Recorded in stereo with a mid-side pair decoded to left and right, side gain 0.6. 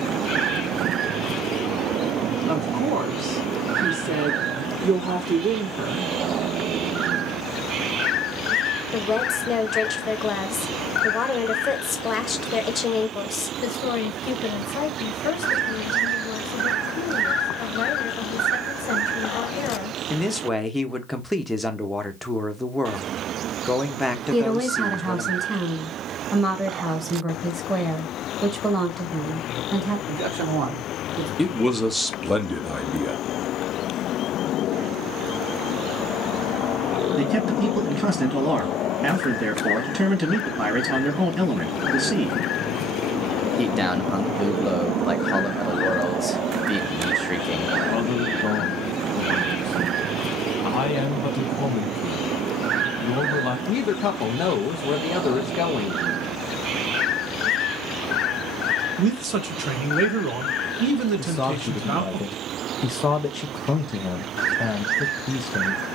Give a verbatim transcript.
Of course, he said, you'll have to wing her. The wet snow drenched their gloves. The water underfoot splashed their itching ankles. The story of Cupid and Psyche first appears in the works of Apuleius, a writer of the second century of our era. In this way, he would complete his underwater tour of the world, going back to those He had always had a house in town, a moderate house in Berkeley Square, which belonged to him and had Objection one. It was a splendid idea. They kept the people in constant alarm. Alfred, therefore, determined to meet the pirates on their own element, the sea. Deep down upon the blue globe, like hollow metal worlds, beaten and shrieking. I am but a woman. Nor will I. Neither couple knows where the other is going. With such a training later on, even the temptation to battle. He saw that she clung to him, and took these things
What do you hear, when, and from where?
2.5 s a woman speaking: 50° right, 1.8 m
8.9 s a woman speaking: 25° left, 1.2 m
13.6 s a woman speaking: 60° left, 1.4 m
20.1 s a man speaking: straight ahead, 1.2 m
24.3 s a woman speaking: 15° right, 1.8 m
30.1 s a man speaking: 70° right, 2.0 m
31.4 s a man speaking: straight ahead, 1.1 m
37.2 s a man speaking: 20° right, 2 m
43.6 s a man speaking: 5° right, 1.0 m
47.9 s a man speaking: 55° left, 1.5 m
53.7 s a woman speaking: 55° left, 0.8 m
59.0 s a man speaking: 55° right, 1.3 m
61.2 s a man speaking: 25° left, 0.7 m